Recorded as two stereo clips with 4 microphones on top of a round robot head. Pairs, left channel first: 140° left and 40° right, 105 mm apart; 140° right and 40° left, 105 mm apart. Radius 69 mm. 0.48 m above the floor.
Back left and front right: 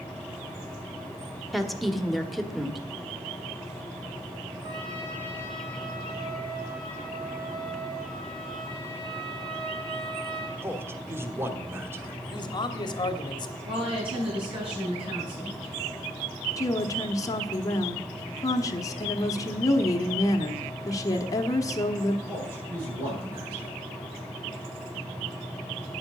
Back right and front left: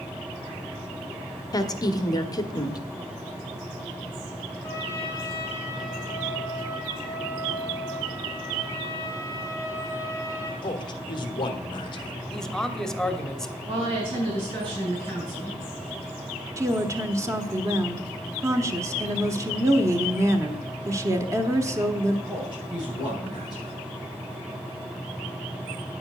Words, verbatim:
That's eating your kitten. Thought is one matter. These obvious arguments. While I attend the discussion in council. Tila turned softly round, conscious in the most humiliating manner that she had ever so lived. Thought is one matter.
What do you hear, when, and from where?
1.5 s a woman speaking: 130° right, 1.3 m
4.6 s a trumpet: 80° right, 3.5 m
10.6 s a man speaking: 105° right, 1.5 m
12.3 s a man speaking: 135° left, 1.2 m
13.6 s a woman speaking: straight ahead, 5 m
16.6 s a woman speaking: 90° left, 1.3 m
22.3 s a man speaking: 5° right, 7.5 m